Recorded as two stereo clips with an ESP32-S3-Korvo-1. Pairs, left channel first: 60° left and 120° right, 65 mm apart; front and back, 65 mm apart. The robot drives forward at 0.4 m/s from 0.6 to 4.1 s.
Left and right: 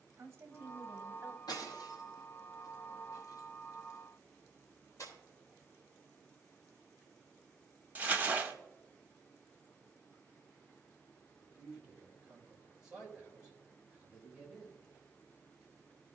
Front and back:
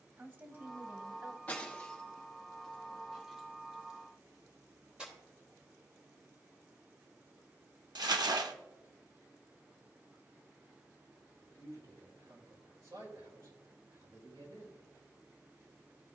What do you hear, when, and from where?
0.2 s a woman speaking: 145° right, 1.4 m; by 1.4 s 155° right, 1.6 m
1.5 s breaking glass: 70° left, 1.9 m; by 5.1 s 100° left, 1.8 m
8.0 s crumpling: 175° left, 0.8 m
11.4 s a man speaking: 165° left, 3.5 m